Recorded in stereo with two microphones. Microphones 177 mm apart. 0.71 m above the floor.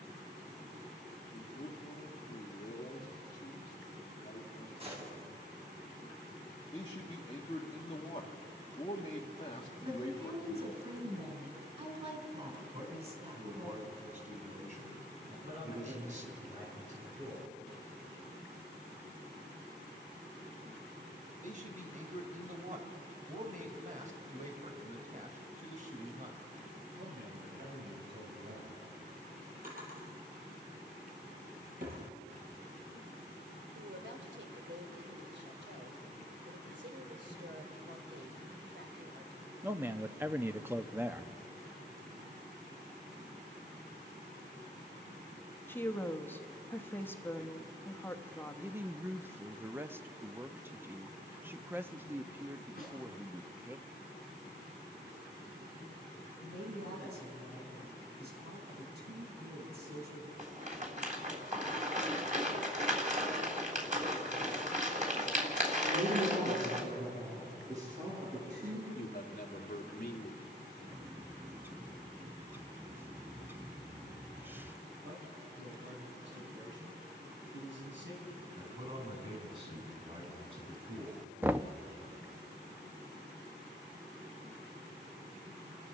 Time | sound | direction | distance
1.3 | a man speaking | 40° left (ahead or behind) | 1.9 m
4.8 | a gunshot | 30° right (ahead or behind) | 6 m
6.7 | a man speaking | 25° left (ahead or behind) | 1.5 m
9.8 | a woman speaking | 30° right (ahead or behind) | 5 m
12.7 | a man speaking | 40° right (ahead or behind) | 4.5 m
15.3 | a man speaking | 40° right (ahead or behind) | 9 m
21.4 | a man speaking | 40° right (ahead or behind) | 3.5 m
26.9 | a man speaking | 65° right (ahead or behind) | 5 m
29.6 | a drawer | 50° right (ahead or behind) | 8.5 m
33.8 | a woman speaking | 75° right (ahead or behind) | 2.5 m
39.6 | a man speaking | 10° right (ahead or behind) | 0.7 m
45.7 | a woman speaking | 10° left (ahead or behind) | 1.1 m
48.6 | a woman speaking | 10° right (ahead or behind) | 0.6 m
52.8 | a snare drum | 55° right (ahead or behind) | 6.5 m
56.4 | a woman speaking | 60° right (ahead or behind) | 5.5 m
60.4 | a rattle | 40° right (ahead or behind) | 3.5 m
65.8 | a woman speaking | 40° right (ahead or behind) | 8 m
69.0 | a man speaking | 50° left (ahead or behind) | 1.9 m
70.9 | a bird | 10° right (ahead or behind) | 0.5 m
75.0 | a man speaking | 85° right | 4.5 m
78.6 | a man speaking | 30° right (ahead or behind) | 8 m
81.4 | knocking | 10° right (ahead or behind) | 0.6 m